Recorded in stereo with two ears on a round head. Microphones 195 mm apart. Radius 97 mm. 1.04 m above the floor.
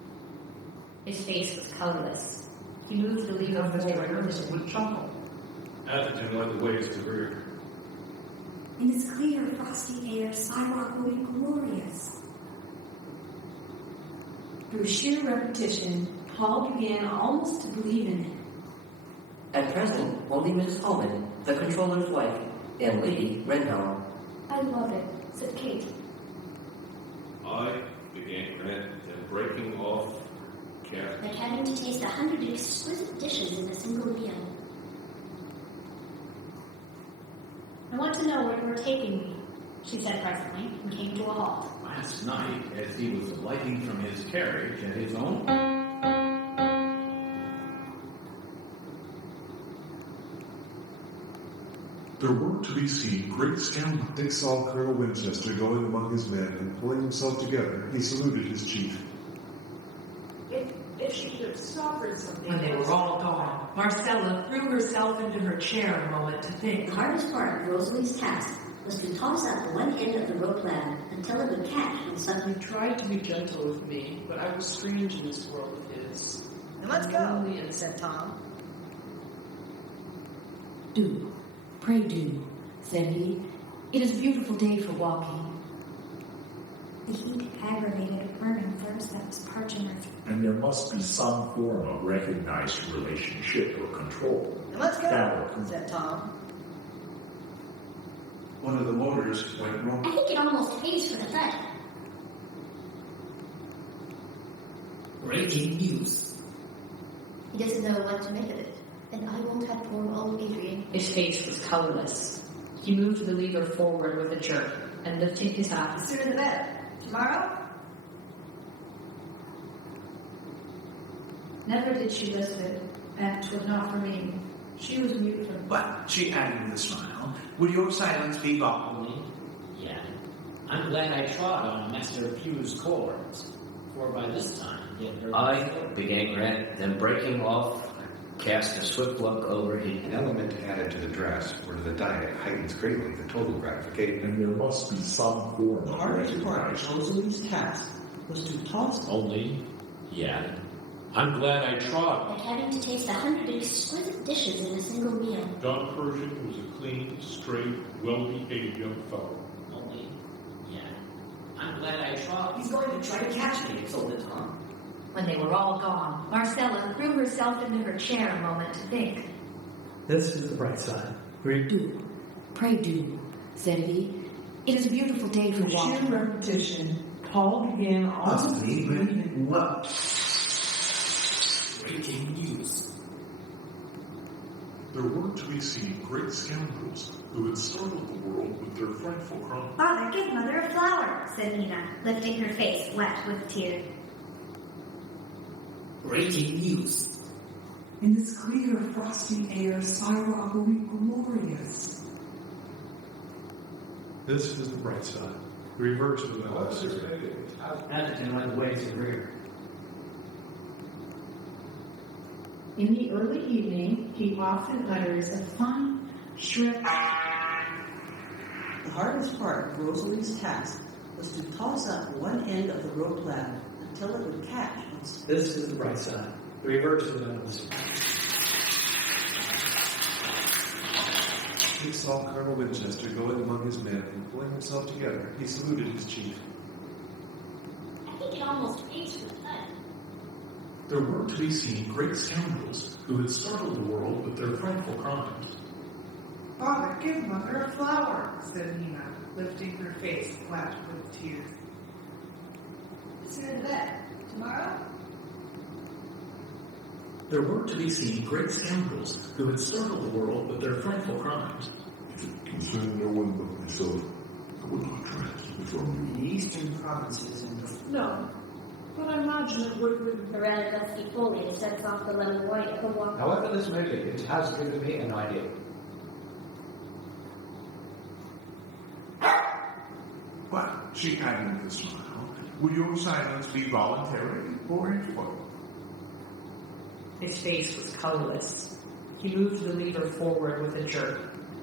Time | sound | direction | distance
1.1 | a woman speaking | 10° right (ahead or behind) | 0.6 m
3.4 | a woman speaking | 75° right (ahead or behind) | 1.1 m
5.8 | a man speaking | 35° right (ahead or behind) | 1.9 m
8.8 | a woman speaking | 75° right (ahead or behind) | 1.1 m
14.7 | a woman speaking | 40° right (ahead or behind) | 1.3 m
19.5 | a man speaking | 45° right (ahead or behind) | 1.8 m
24.5 | a woman speaking | 10° right (ahead or behind) | 1.9 m
27.4 | a man speaking | 30° left (ahead or behind) | 0.9 m
31.2 | a woman speaking | 50° right (ahead or behind) | 1.0 m
37.9 | a woman speaking | 25° left (ahead or behind) | 0.6 m
41.8 | a man speaking | 15° right (ahead or behind) | 0.5 m
45.5 | a piano | 55° right (ahead or behind) | 1.4 m
52.2 | a man speaking | 70° right (ahead or behind) | 1.3 m
54.2 | a man speaking | 15° left (ahead or behind) | 0.6 m
60.5 | a woman speaking | 15° left (ahead or behind) | 1.4 m
62.5 | a woman speaking | 65° right (ahead or behind) | 1.7 m
66.8 | a woman speaking | 65° right (ahead or behind) | 2.0 m
72.4 | a woman speaking | 45° left (ahead or behind) | 0.6 m
76.8 | a man speaking | 55° right (ahead or behind) | 0.5 m
81.0 | a woman speaking | 50° right (ahead or behind) | 1.0 m
87.1 | a woman speaking | 70° left (ahead or behind) | 0.5 m
90.3 | a man speaking | 50° right (ahead or behind) | 1.2 m
94.7 | a man speaking | 5° right (ahead or behind) | 0.8 m
98.6 | a man speaking | 40° right (ahead or behind) | 1.6 m
100.0 | a woman speaking | 40° right (ahead or behind) | 1.0 m
105.2 | a man speaking | 15° left (ahead or behind) | 1.2 m
107.5 | a woman speaking | 35° right (ahead or behind) | 0.7 m
110.9 | a woman speaking | 25° right (ahead or behind) | 1.5 m
115.9 | a woman speaking | 80° left | 1.4 m
121.7 | a woman speaking | 55° right (ahead or behind) | 1.9 m
125.7 | a man speaking | 65° right (ahead or behind) | 0.8 m
128.8 | a man speaking | 25° right (ahead or behind) | 1.0 m
135.3 | a man speaking | 20° left (ahead or behind) | 0.6 m
140.0 | a man speaking | centre (ahead or behind) | 1.0 m
144.2 | a man speaking | 35° right (ahead or behind) | 0.6 m
145.8 | a woman speaking | 30° left (ahead or behind) | 0.8 m
149.1 | a man speaking | 25° right (ahead or behind) | 0.6 m
152.3 | a woman speaking | 20° right (ahead or behind) | 0.8 m
155.6 | a man speaking | 5° left (ahead or behind) | 0.7 m
159.7 | a man speaking | 60° right (ahead or behind) | 1.0 m
162.6 | a man speaking | centre (ahead or behind) | 1.1 m
165.1 | a woman speaking | 60° right (ahead or behind) | 1.8 m
170.1 | a man speaking | 10° right (ahead or behind) | 0.5 m
171.7 | a woman speaking | 65° right (ahead or behind) | 0.6 m
175.5 | a woman speaking | 10° left (ahead or behind) | 1.4 m
178.2 | a man speaking | 75° left (ahead or behind) | 1.7 m
179.8 | frying | 40° right (ahead or behind) | 1.6 m
181.7 | a man speaking | 55° left (ahead or behind) | 0.7 m
184.9 | a man speaking | 15° right (ahead or behind) | 0.9 m
189.8 | a woman speaking | 60° left (ahead or behind) | 0.6 m
196.0 | a man speaking | 70° right (ahead or behind) | 1.6 m
198.0 | a woman speaking | 50° right (ahead or behind) | 1.0 m
204.3 | a man speaking | 55° right (ahead or behind) | 0.5 m
206.4 | a man speaking | 65° right (ahead or behind) | 1.4 m
207.9 | a man speaking | 15° left (ahead or behind) | 0.9 m
212.8 | a woman speaking | 35° left (ahead or behind) | 1.3 m
216.8 | a buzzer | 15° left (ahead or behind) | 1.3 m
218.8 | a woman speaking | 15° right (ahead or behind) | 0.8 m
225.3 | a man speaking | 30° left (ahead or behind) | 1.4 m
227.7 | dishes clattering | 5° right (ahead or behind) | 0.5 m
231.8 | a man speaking | 60° right (ahead or behind) | 0.6 m
238.1 | a woman speaking | 30° right (ahead or behind) | 0.9 m
240.9 | a man speaking | 20° right (ahead or behind) | 1.5 m
246.6 | a woman speaking | 20° right (ahead or behind) | 1.7 m
253.2 | a woman speaking | 25° right (ahead or behind) | 1.0 m
257.3 | a man speaking | 30° left (ahead or behind) | 1.0 m
262.1 | a man speaking | 35° left (ahead or behind) | 0.8 m
266.0 | a man speaking | 35° left (ahead or behind) | 1.0 m
267.8 | a woman speaking | 80° left | 1.3 m
270.3 | a woman speaking | 75° left (ahead or behind) | 1.0 m
273.2 | a man speaking | 45° left (ahead or behind) | 0.6 m
279.2 | a dog barking | 30° right (ahead or behind) | 0.7 m
280.5 | a man speaking | 80° right | 0.5 m
287.2 | a woman speaking | 10° left (ahead or behind) | 0.7 m